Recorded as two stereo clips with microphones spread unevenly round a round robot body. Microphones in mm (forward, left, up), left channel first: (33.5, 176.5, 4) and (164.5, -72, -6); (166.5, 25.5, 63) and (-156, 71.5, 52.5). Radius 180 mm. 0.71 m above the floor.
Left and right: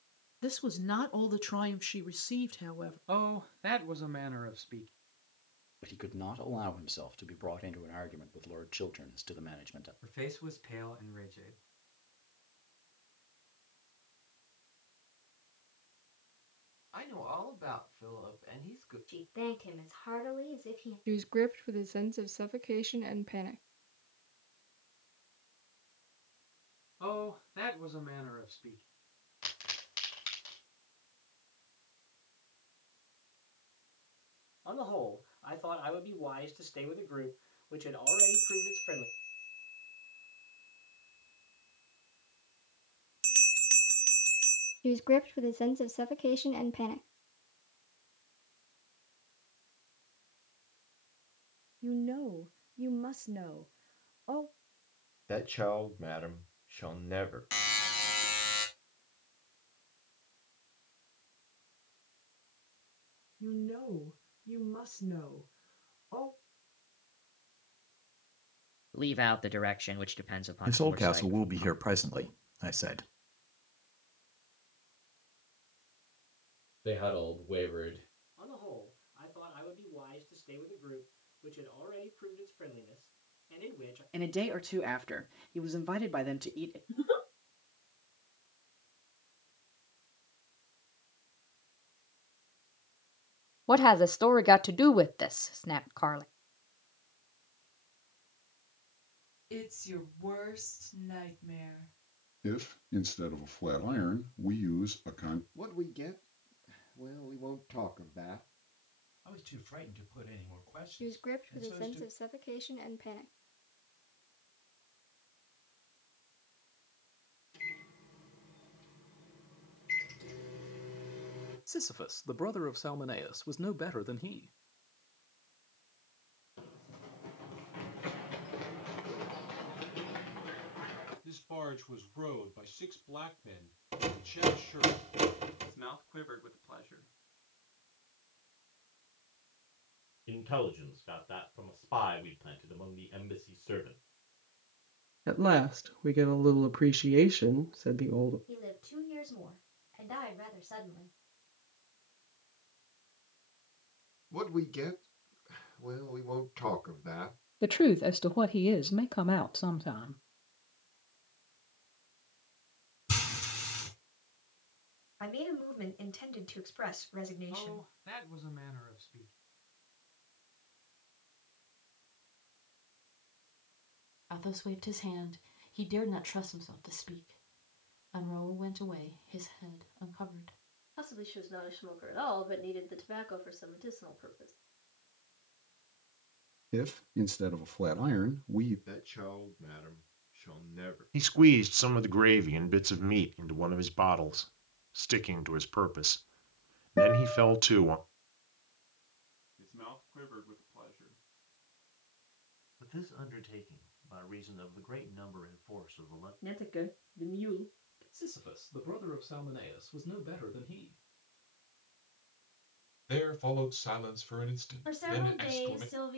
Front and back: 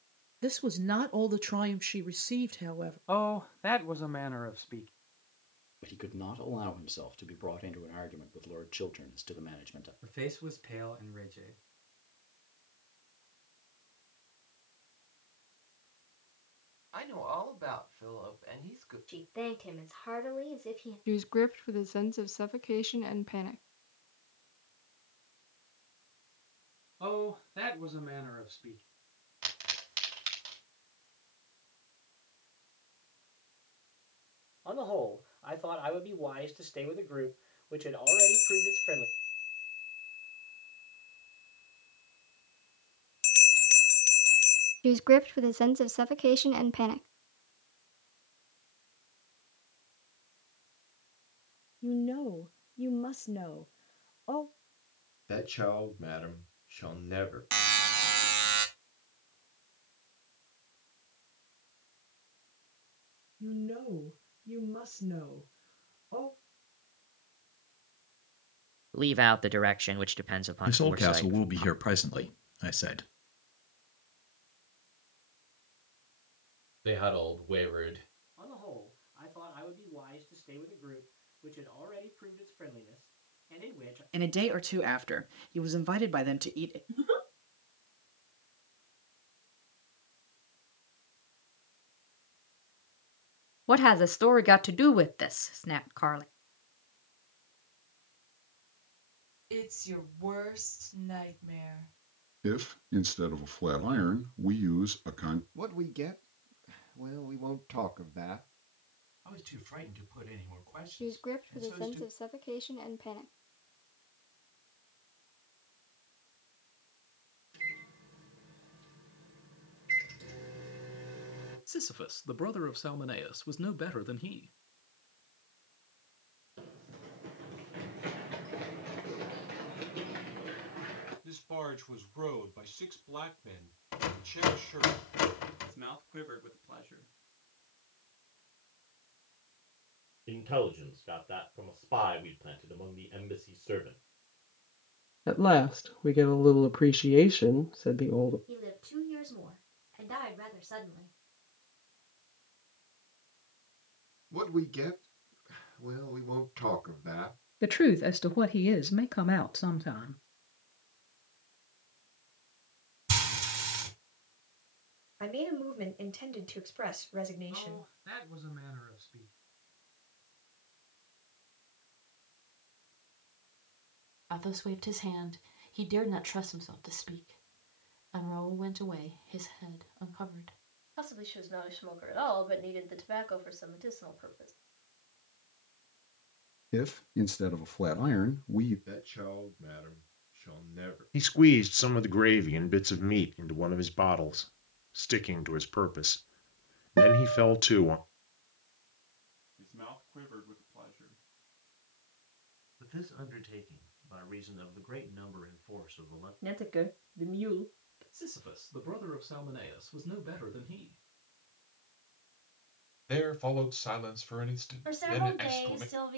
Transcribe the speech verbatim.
This was not all the triumph she received, however. Oh, that was a manner of speaking. But he could not allow himself to be brought into an argument with Lord Chiltern as to the management of it. Her face was pale and rigid. I know all about Philip, and he's good. She thanked him as heartily as if he... She was gripped with a sense of suffocation and panic. Oh, that was a manner of speaking. On the whole, I thought I would be wise to stay with a group which had already proved its friendly. She was gripped with a sense of suffocation and panic. You know, you must know. Oh. That child, madam, shall never... You know, you must know. Oh. Leave out the direction which depends upon... Miss Oldcastle will be here presently, I said. They huddled, wavered. On the whole, I thought I would be wise to stay with a group which had already proved its friendliness, and in which... In a day or two after, he was invited by them to eat it. What has the story got to do with this? Snapped Carly. It's your worst nightmare. If, instead of a flat iron, we use a con... What we get? Well, we won't talk of that. I was too frightened to put any more questions. She was gripped with a sense of suffocation and panic. Sisyphus, the brother of Salmoneus, was no better than he. This barge was rowed by six black men in check shirt. His mouth quivered with pleasure. Intelligence got that from a spy we planted among the embassy servants. At last, we get a little appreciation, said the old... He lived two years more, and died rather suddenly. What we get? Well, we won't talk of that. The truth as to what he is may come out sometime. I made a movement intended to express resignation. Oh, that was a manner of speaking. Athos waved his hand. He dared not trust himself to speak. And Raoul went away, his head uncovered. Possibly she was not a smoker at all, but needed the tobacco for some medicinal purpose. If, instead of a flat iron, we... That child, madam, shall never... He squeezed some of the gravy and bits of meat into one of his bottles, sticking to his purpose. Then he fell to... His mouth quivered with pleasure. With this undertaking, by reason of the great number and force of the left... Neteker, the mule... Sisyphus, the brother of Salmoneus, was no better than he. There followed silence for an instant. For several days, Sylvia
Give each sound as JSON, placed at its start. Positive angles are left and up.
{"t": 0.4, "sound": "a woman speaking", "azimuth_deg": 120, "distance_m": 1.1}
{"t": 3.1, "sound": "a man speaking", "azimuth_deg": -90, "distance_m": 0.8}
{"t": 5.8, "sound": "a man speaking", "azimuth_deg": 60, "distance_m": 1.9}
{"t": 10.0, "sound": "a man speaking", "azimuth_deg": 110, "distance_m": 5.0}
{"t": 16.9, "sound": "a woman speaking", "azimuth_deg": 160, "distance_m": 3.0}
{"t": 19.1, "sound": "a woman speaking", "azimuth_deg": 80, "distance_m": 3.5}
{"t": 21.1, "sound": "a woman speaking", "azimuth_deg": -20, "distance_m": 0.8}
{"t": 27.0, "sound": "a man speaking", "azimuth_deg": 100, "distance_m": 7.0}
{"t": 29.4, "sound": "a pop", "azimuth_deg": 160, "distance_m": 3.5}
{"t": 34.6, "sound": "a man speaking", "azimuth_deg": 85, "distance_m": 4.0}
{"t": 38.1, "sound": "a bell", "azimuth_deg": -30, "distance_m": 1.4}
{"t": 44.8, "sound": "a woman speaking", "azimuth_deg": 180, "distance_m": 0.6}
{"t": 51.8, "sound": "a woman speaking", "azimuth_deg": -65, "distance_m": 0.7}
{"t": 55.3, "sound": "a man speaking", "azimuth_deg": 35, "distance_m": 1.9}
{"t": 57.5, "sound": "a buzzer", "azimuth_deg": 165, "distance_m": 1.7}
{"t": 63.4, "sound": "a woman speaking", "azimuth_deg": 115, "distance_m": 7.5}
{"t": 68.9, "sound": "a man speaking", "azimuth_deg": 150, "distance_m": 0.6}
{"t": 70.7, "sound": "a man speaking", "azimuth_deg": 10, "distance_m": 0.8}
{"t": 76.8, "sound": "a man speaking", "azimuth_deg": -170, "distance_m": 3.0}
{"t": 78.4, "sound": "a man speaking", "azimuth_deg": 90, "distance_m": 6.0}
{"t": 84.1, "sound": "a man speaking", "azimuth_deg": -150, "distance_m": 0.8}
{"t": 86.9, "sound": "a giggle", "azimuth_deg": 145, "distance_m": 5.5}
{"t": 93.7, "sound": "a woman speaking", "azimuth_deg": 40, "distance_m": 0.9}
{"t": 99.5, "sound": "a woman speaking", "azimuth_deg": 170, "distance_m": 3.5}
{"t": 102.4, "sound": "a man speaking", "azimuth_deg": 165, "distance_m": 1.2}
{"t": 105.5, "sound": "a man speaking", "azimuth_deg": -170, "distance_m": 0.9}
{"t": 109.2, "sound": "a man speaking", "azimuth_deg": 155, "distance_m": 5.5}
{"t": 111.0, "sound": "a woman speaking", "azimuth_deg": 70, "distance_m": 1.5}
{"t": 117.5, "sound": "a microwave", "azimuth_deg": 120, "distance_m": 8.0}
{"t": 121.7, "sound": "a man speaking", "azimuth_deg": 40, "distance_m": 1.1}
{"t": 126.6, "sound": "running footsteps", "azimuth_deg": 120, "distance_m": 1.7}
{"t": 131.2, "sound": "a man speaking", "azimuth_deg": 140, "distance_m": 4.0}
{"t": 133.9, "sound": "a rattle", "azimuth_deg": 5, "distance_m": 1.4}
{"t": 135.6, "sound": "a man speaking", "azimuth_deg": 110, "distance_m": 6.0}
{"t": 140.3, "sound": "a man speaking", "azimuth_deg": 110, "distance_m": 3.0}
{"t": 145.3, "sound": "a woman speaking", "azimuth_deg": -80, "distance_m": 0.7}
{"t": 148.5, "sound": "a woman speaking", "azimuth_deg": 130, "distance_m": 3.5}
{"t": 154.3, "sound": "a man speaking", "azimuth_deg": 120, "distance_m": 7.5}
{"t": 157.6, "sound": "a woman speaking", "azimuth_deg": 45, "distance_m": 1.2}
{"t": 163.1, "sound": "frying", "azimuth_deg": 170, "distance_m": 4.0}
{"t": 165.2, "sound": "a woman speaking", "azimuth_deg": 105, "distance_m": 4.5}
{"t": 167.5, "sound": "a man speaking", "azimuth_deg": 120, "distance_m": 9.0}
{"t": 174.3, "sound": "a woman speaking", "azimuth_deg": 150, "distance_m": 2.5}
{"t": 181.0, "sound": "a woman speaking", "azimuth_deg": 155, "distance_m": 3.5}
{"t": 186.7, "sound": "a man speaking", "azimuth_deg": -40, "distance_m": 0.8}
{"t": 188.9, "sound": "a man speaking", "azimuth_deg": 115, "distance_m": 5.5}
{"t": 191.1, "sound": "a man speaking", "azimuth_deg": -60, "distance_m": 0.9}
{"t": 197.0, "sound": "a guitar", "azimuth_deg": -165, "distance_m": 0.6}
{"t": 199.6, "sound": "a man speaking", "azimuth_deg": 100, "distance_m": 5.5}
{"t": 202.8, "sound": "a man speaking", "azimuth_deg": 125, "distance_m": 4.5}
{"t": 206.4, "sound": "a woman speaking", "azimuth_deg": 170, "distance_m": 1.7}
{"t": 208.1, "sound": "a man speaking", "azimuth_deg": 135, "distance_m": 4.5}
{"t": 213.1, "sound": "a man speaking", "azimuth_deg": 80, "distance_m": 5.0}
{"t": 214.8, "sound": "a woman speaking", "azimuth_deg": 160, "distance_m": 4.5}